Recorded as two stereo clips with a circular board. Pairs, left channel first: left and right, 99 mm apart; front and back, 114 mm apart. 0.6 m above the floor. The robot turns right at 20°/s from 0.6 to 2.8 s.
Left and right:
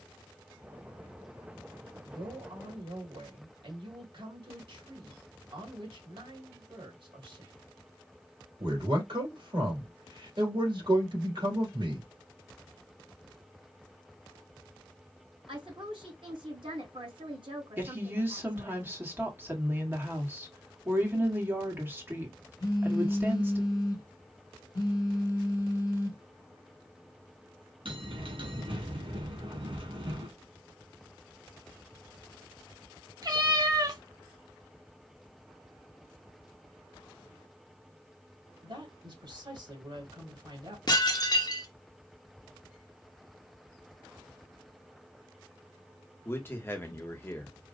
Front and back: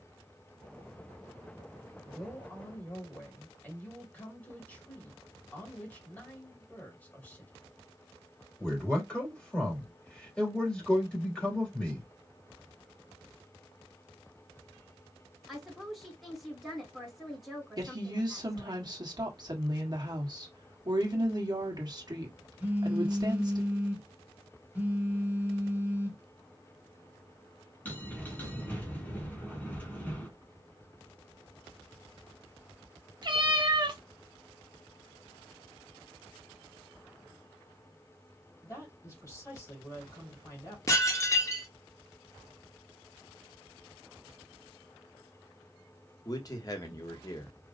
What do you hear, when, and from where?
2.1 s a man speaking: 85° right, 2.5 m; by 7.5 s 75° right, 2.5 m
8.6 s a man speaking: 80° right, 2.5 m
15.5 s a woman speaking: 90° right, 3.5 m
17.8 s a woman speaking: 150° right, 1.5 m
22.6 s a phone buzzing: 110° left, 1.1 m
27.9 s a bell: 75° right, 1.6 m
33.2 s a cat meowing: 135° right, 0.9 m
38.6 s a woman speaking: 60° right, 3 m
40.9 s dishes clattering: 55° left, 0.9 m
46.2 s a man speaking: 35° left, 1.0 m